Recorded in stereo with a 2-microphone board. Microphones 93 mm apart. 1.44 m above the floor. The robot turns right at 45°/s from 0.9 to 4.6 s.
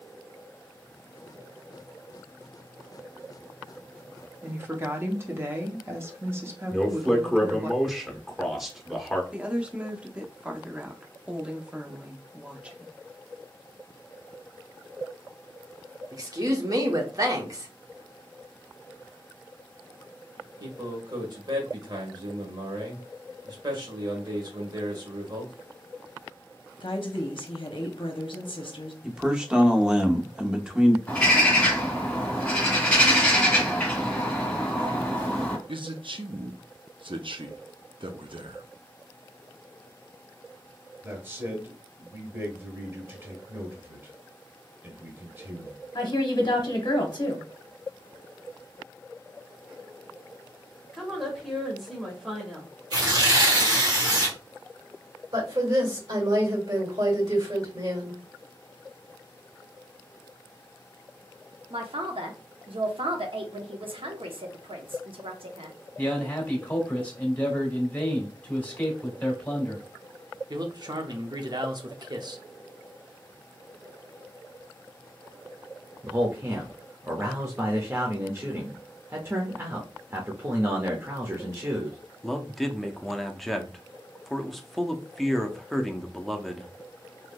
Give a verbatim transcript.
And you forgot him today, as Missus Pepper? No flicker of emotion crossed the heart. The others moved a bit farther out, holding firmly, watching. Excuse me with thanks. People go to bed betimes in the Marais, especially on days when there is a revolt. Besides these, he had eight brothers and sisters. He perched on a limb, and between... Is it you, said she, that were there? That said, we beg the reader to take note of it, and we continue. I hear you've adopted a girl, too. Come on up here and see my fine elf. But for this, I might have been quite a different man. My father, your father ate when he was hungry, said the prince, interrupting her. The unhappy culprits endeavored in vain to escape with their plunder. He looked charming and greeted Alice with a kiss. The whole camp, aroused by the shouting and shooting, had turned out after pulling on their trousers and shoes. Love did make one abject, for it was full of fear of hurting the beloved.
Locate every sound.
4.4 s a woman speaking: 20° right (ahead or behind), 0.7 m; by 7.7 s 25° right (ahead or behind), 0.7 m
6.7 s a man speaking: centre (ahead or behind), 0.9 m
9.3 s a woman speaking: 10° right (ahead or behind), 0.6 m
16.1 s a woman speaking: 40° right (ahead or behind), 0.8 m
20.6 s a man speaking: 50° right (ahead or behind), 1.4 m
26.8 s a woman speaking: 60° left (ahead or behind), 0.6 m
29.0 s a man speaking: 10° right (ahead or behind), 0.7 m
31.1 s a bird: 15° left (ahead or behind), 1.4 m
35.7 s a man speaking: 60° right (ahead or behind), 0.5 m
41.0 s a man speaking: 25° right (ahead or behind), 1.3 m
46.0 s a woman speaking: 45° left (ahead or behind), 0.7 m
50.9 s a woman speaking: 5° right (ahead or behind), 1.1 m
52.9 s tearing paper: 45° right (ahead or behind), 1.6 m
55.3 s a woman speaking: 45° right (ahead or behind), 2 m
61.7 s a man speaking: 70° right (ahead or behind), 0.8 m
66.0 s a man speaking: 15° left (ahead or behind), 1.5 m
70.5 s a man speaking: 50° right (ahead or behind), 0.6 m
76.0 s a man speaking: 30° right (ahead or behind), 0.5 m
82.2 s a man speaking: centre (ahead or behind), 0.5 m